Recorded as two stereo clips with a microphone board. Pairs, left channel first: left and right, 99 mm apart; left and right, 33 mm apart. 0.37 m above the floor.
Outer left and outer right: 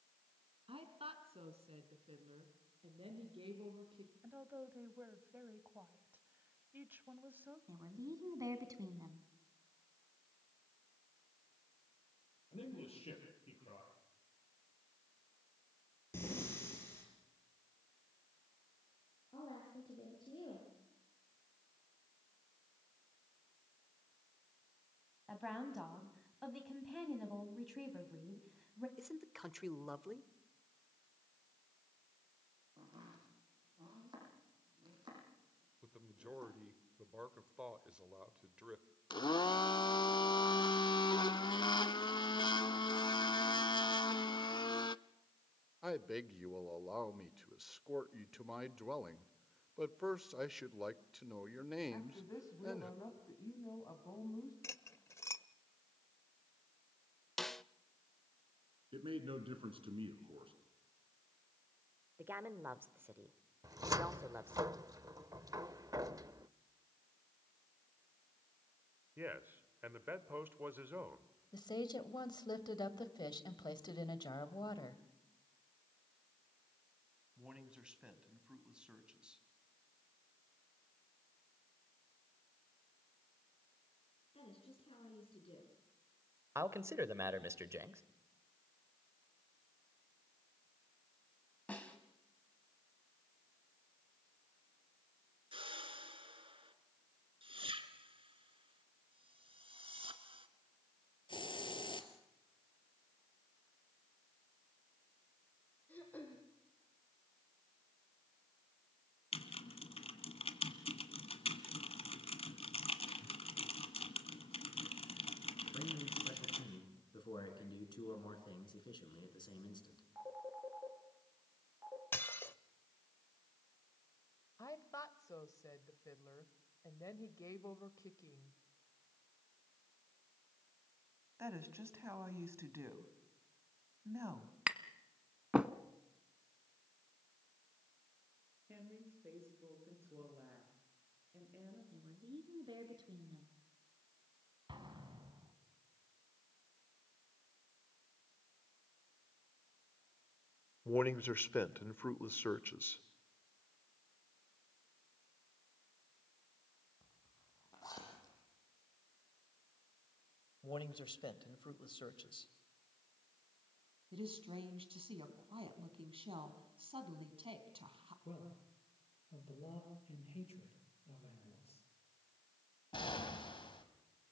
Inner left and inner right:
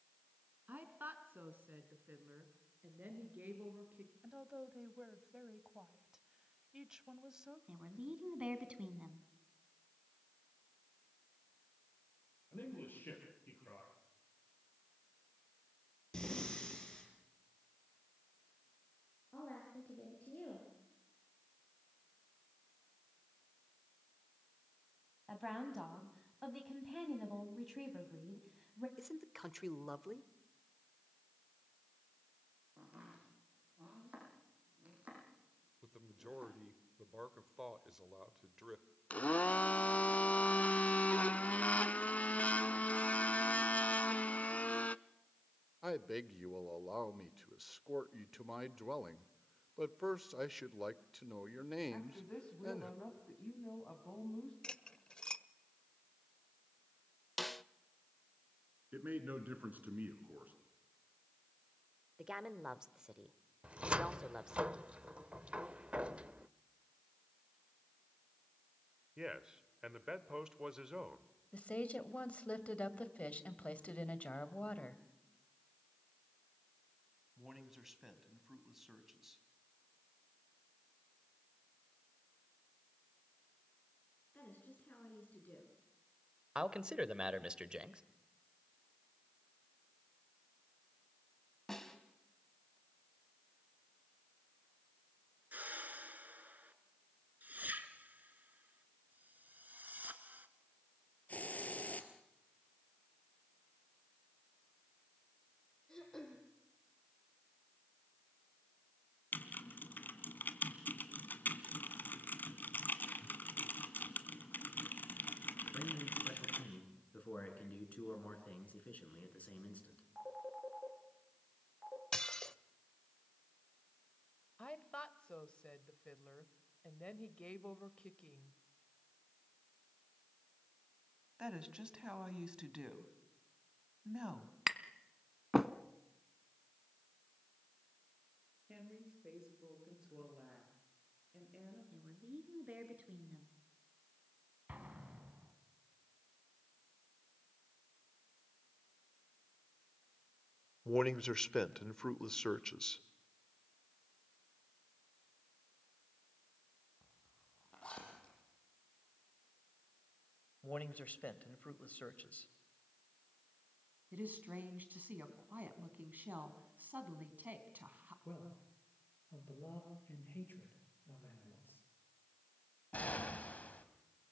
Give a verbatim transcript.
I thought so, said the fiddler, and then he gave over picking. And although they were very quiet, each one was so... They were leading the bear between them. An English ship, he cried. I'll ask him to give it to you. A brown dog of the companionable retriever breed. Isn't the country lovely? With the majority, the bark of thought is allowed to drift. I beg you will allow me to escort you to my dwelling, but first I should like to know your names. After this, we'll and... enough that you know a bull moose. It made no difference to me, of course. The gamin loves the city. He also loves Sydney. Yes, and the bedpost was his own. The sage at once lifted up the fish and placed it in a jar of water. Mornings are spent in fruitless searches. That is just how I need to do. I'll consider the matter, Mister Jenks. Before I can do two or more things efficiently at the same instant. I thought so, said the fiddler, and then he gave over kicking. That is just how I used to do. No. Henry's face broke into a laugh, and Anna... They were leading the bear between them. Mornings are spent in fruitless searches. Mornings are spent in fruitless searches. It is strange to see a quiet-looking shell suddenly take to hot love of the love and hatred of animals.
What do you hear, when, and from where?
0.7 s a woman speaking: 60° right (ahead or behind), 3.5 m; by 4.1 s 50° right (ahead or behind), 6 m
4.2 s a woman speaking: 20° right (ahead or behind), 1.8 m
7.7 s a woman speaking: 35° right (ahead or behind), 2.5 m
12.5 s a man speaking: 70° left (ahead or behind), 8 m
16.1 s breathing: 25° left (ahead or behind), 6 m
19.3 s a woman speaking: 45° left (ahead or behind), 8.5 m
25.3 s a woman speaking: centre (ahead or behind), 2.5 m
29.0 s a man speaking: 5° right (ahead or behind), 1.0 m
32.8 s chopping: 45° right (ahead or behind), 10 m
35.8 s a man speaking: 10° right (ahead or behind), 1.4 m
39.1 s a blender: 50° left (ahead or behind), 0.5 m
45.8 s a man speaking: 5° right (ahead or behind), 0.8 m
51.9 s a woman speaking: 30° left (ahead or behind), 3 m
54.6 s cutlery clinking: 25° left (ahead or behind), 0.6 m
57.4 s a snare drum: centre (ahead or behind), 0.5 m
58.9 s a man speaking: 60° right (ahead or behind), 4 m
62.2 s a woman speaking: 20° right (ahead or behind), 1.0 m
63.6 s a cupboard door: 35° right (ahead or behind), 0.6 m
69.2 s a man speaking: 20° right (ahead or behind), 1.3 m
71.5 s a woman speaking: 45° left (ahead or behind), 2.0 m
77.4 s a man speaking: 10° right (ahead or behind), 3 m
84.3 s a woman speaking: 65° left (ahead or behind), 5.5 m
86.5 s a man speaking: 25° right (ahead or behind), 1.3 m
91.7 s a snare drum: 15° left (ahead or behind), 3 m
95.5 s a whoosh: 60° right (ahead or behind), 1.6 m
101.3 s a hiss: 50° left (ahead or behind), 2 m
105.9 s throat clearing: 15° left (ahead or behind), 5.5 m
109.3 s typing on a keyboard: 70° left (ahead or behind), 1.7 m
115.7 s a man speaking: 45° left (ahead or behind), 5.5 m
120.2 s a phone ringing: 20° right (ahead or behind), 4.5 m
122.1 s dishes clattering: 20° left (ahead or behind), 0.8 m
124.6 s a woman speaking: 35° left (ahead or behind), 1.3 m
131.4 s a woman speaking: 25° right (ahead or behind), 2.5 m
134.7 s tapping: 10° right (ahead or behind), 0.9 m
138.7 s a woman speaking: 25° right (ahead or behind), 8.5 m
141.9 s a woman speaking: 45° right (ahead or behind), 4.5 m
144.7 s an explosion: 50° right (ahead or behind), 3 m
150.8 s a man speaking: 20° left (ahead or behind), 0.8 m
157.0 s a zipper: 35° left (ahead or behind), 7.5 m
160.6 s a man speaking: 50° left (ahead or behind), 1.8 m
164.1 s a woman speaking: 60° right (ahead or behind), 3.5 m
168.2 s a man speaking: 80° left, 7 m
172.9 s an explosion: 55° left (ahead or behind), 2.5 m